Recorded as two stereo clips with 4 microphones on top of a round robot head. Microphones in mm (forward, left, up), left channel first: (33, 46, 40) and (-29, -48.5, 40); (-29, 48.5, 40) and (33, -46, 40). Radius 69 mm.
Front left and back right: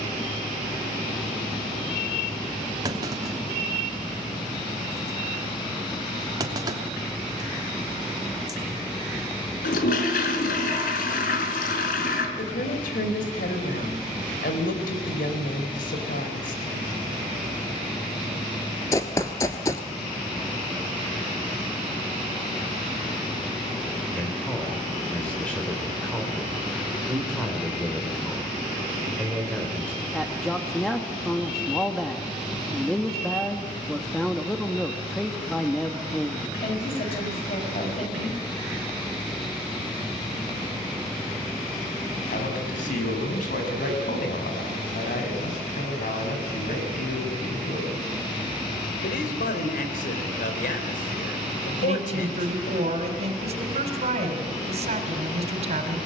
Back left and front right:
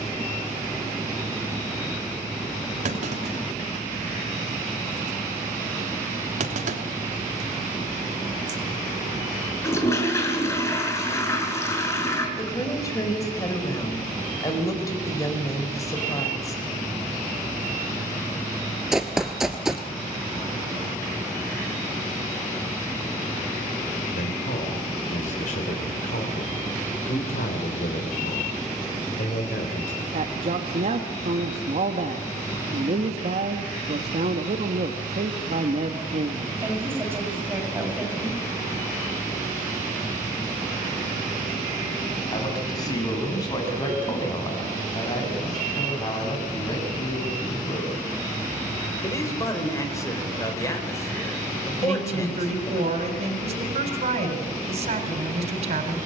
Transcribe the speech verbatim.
Lieutenant turned his head around and looked at the young man surprised. And Paul, and specifically Carter, we call the Willow Paul. And no doubt. At Jocksonette found a small bag, and in this bag was found a little note traced by Ned's hand. Thank you so much for sharing that with me. I would like to see your room so I can write Tony on it. And I asked him about it to make you good. It is but an accident of the atmosphere. fourteen thirty-four, I think, was the first rioting. The Saturn, Mister Tappan.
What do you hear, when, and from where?
2.9 s a clunk: 65° right, 3 m
9.6 s a toilet flushing: 55° left, 4.5 m
12.4 s a woman speaking: 60° left, 4 m
18.9 s running footsteps: 25° left, 1.0 m
24.1 s a man speaking: 140° left, 3.5 m
30.1 s a man speaking: 30° right, 1.6 m
36.6 s a woman speaking: 15° left, 7 m
42.3 s a man speaking: 65° left, 6.5 m
49.0 s a man speaking: 60° left, 4 m
51.8 s a woman speaking: 90° right, 4 m